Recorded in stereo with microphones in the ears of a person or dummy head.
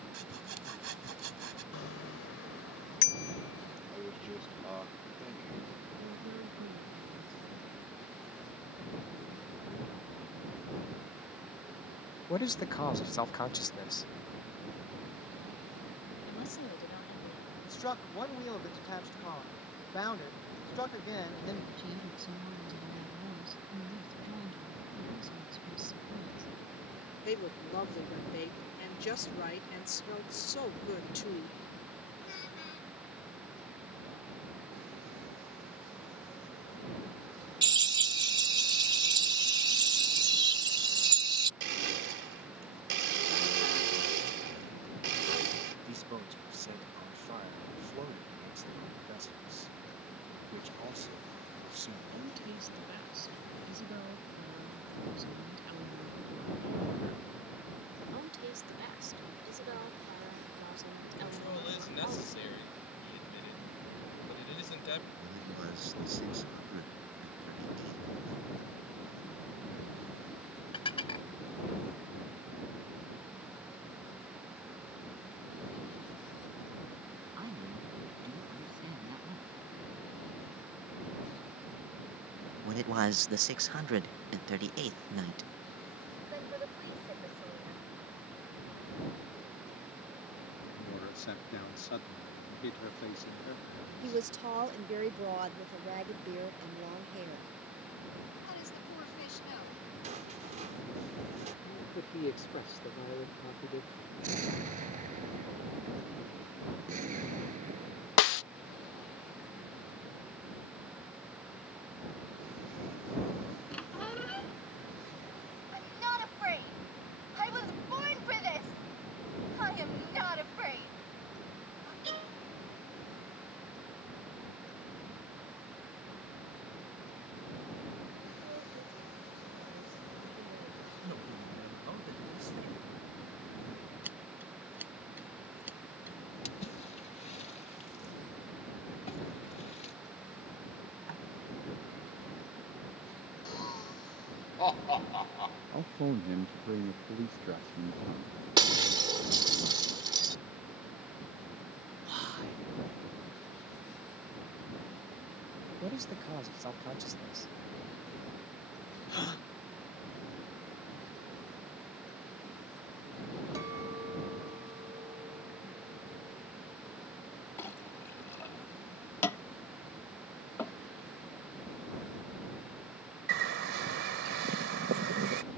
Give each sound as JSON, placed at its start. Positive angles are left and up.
{"t": 0.1, "sound": "sawing", "side_deg": -85}
{"t": 1.7, "sound": "a bicycle bell", "side_deg": 85}
{"t": 3.9, "sound": "a man speaking", "side_deg": -15}
{"t": 5.9, "sound": "a woman speaking", "side_deg": -85}
{"t": 12.3, "sound": "a man speaking", "side_deg": 25}
{"t": 16.3, "sound": "a woman speaking", "side_deg": 75}
{"t": 17.6, "sound": "a man speaking", "side_deg": 25}
{"t": 21.8, "sound": "a woman speaking", "side_deg": -35}
{"t": 27.2, "sound": "a woman speaking", "side_deg": 45}
{"t": 32.2, "sound": "a child speaking", "side_deg": 55}
{"t": 37.6, "sound": "a drill", "side_deg": -30}
{"t": 41.6, "sound": "a blender", "side_deg": -70}
{"t": 45.9, "sound": "a man speaking", "side_deg": -20}
{"t": 52.1, "sound": "a woman speaking", "side_deg": -60}
{"t": 58.1, "sound": "a woman speaking", "side_deg": -55}
{"t": 61.2, "sound": "a man speaking", "side_deg": 65}
{"t": 65.2, "sound": "a man speaking", "side_deg": -85}
{"t": 70.7, "sound": "dishes clattering", "side_deg": 35}
{"t": 77.4, "sound": "a man speaking", "side_deg": -10}
{"t": 82.6, "sound": "a man speaking", "side_deg": -65}
{"t": 86.3, "sound": "a woman speaking", "side_deg": -10}
{"t": 90.7, "sound": "a man speaking", "side_deg": 60}
{"t": 94.0, "sound": "a woman speaking", "side_deg": -30}
{"t": 98.4, "sound": "a woman speaking", "side_deg": 80}
{"t": 100.0, "sound": "a rattle", "side_deg": -45}
{"t": 101.7, "sound": "a man speaking", "side_deg": 45}
{"t": 104.2, "sound": "an explosion", "side_deg": -30}
{"t": 108.2, "sound": "a snare drum", "side_deg": 75}
{"t": 113.7, "sound": "a squeak", "side_deg": 15}
{"t": 115.7, "sound": "a shout", "side_deg": -5}
{"t": 122.0, "sound": "a violin", "side_deg": -40}
{"t": 128.4, "sound": "a woman speaking", "side_deg": -80}
{"t": 131.0, "sound": "a man speaking", "side_deg": -85}
{"t": 134.0, "sound": "scissors", "side_deg": -20}
{"t": 136.4, "sound": "a splash", "side_deg": 40}
{"t": 141.1, "sound": "knocking", "side_deg": -85}
{"t": 143.4, "sound": "laughter", "side_deg": 15}
{"t": 145.7, "sound": "a man speaking", "side_deg": -45}
{"t": 148.6, "sound": "breaking glass", "side_deg": -30}
{"t": 152.1, "sound": "whispering", "side_deg": -80}
{"t": 155.8, "sound": "a man speaking", "side_deg": -30}
{"t": 159.1, "sound": "a gasp", "side_deg": 25}
{"t": 163.6, "sound": "a clink", "side_deg": -25}
{"t": 167.6, "sound": "a clink", "side_deg": 5}
{"t": 173.3, "sound": "a bird", "side_deg": -55}